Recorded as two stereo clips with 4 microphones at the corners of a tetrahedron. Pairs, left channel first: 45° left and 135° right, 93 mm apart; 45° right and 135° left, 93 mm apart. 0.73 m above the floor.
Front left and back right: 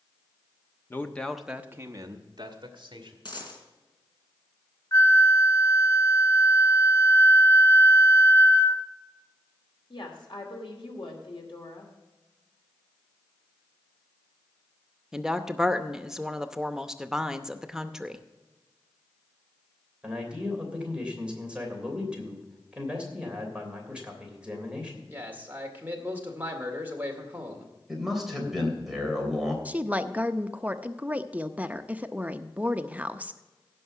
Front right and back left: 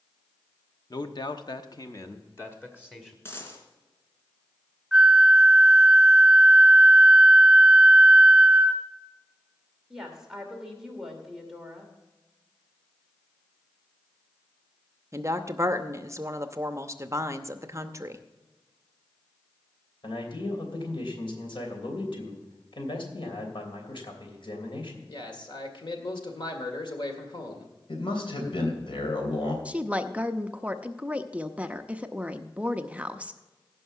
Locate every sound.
0.9 s a man speaking: 15° right, 1.0 m; by 3.1 s 120° right, 1.9 m
3.2 s a dropped coin: 20° left, 2.5 m
4.9 s a flute: 55° left, 0.7 m
9.9 s a woman speaking: 50° left, 2.5 m
15.1 s a woman speaking: 145° left, 0.7 m
20.0 s a man speaking: 55° right, 3 m
25.1 s a man speaking: 65° right, 1.9 m
27.9 s a man speaking: 50° right, 3 m
29.6 s a woman speaking: straight behind, 0.5 m